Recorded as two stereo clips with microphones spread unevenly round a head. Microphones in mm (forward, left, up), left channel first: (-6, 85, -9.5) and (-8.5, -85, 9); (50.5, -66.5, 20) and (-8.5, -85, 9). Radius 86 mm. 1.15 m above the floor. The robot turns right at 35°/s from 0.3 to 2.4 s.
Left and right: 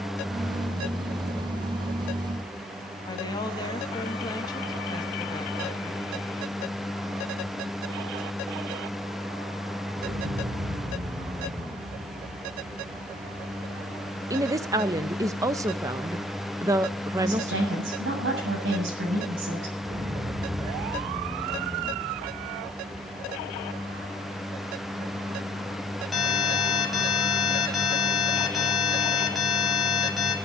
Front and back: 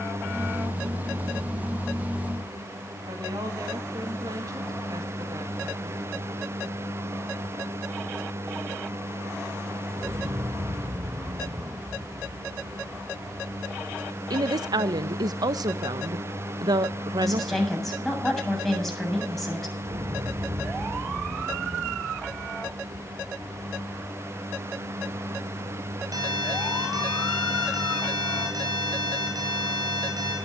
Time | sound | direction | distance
3.0 | a woman speaking | 155° left | 1.7 m
10.0 | an explosion | 120° right | 1.4 m
14.3 | a woman speaking | 160° right | 0.7 m
17.2 | a woman speaking | 70° right | 7.5 m
19.8 | an explosion | 125° right | 1.1 m
26.1 | an alarm | straight behind | 3 m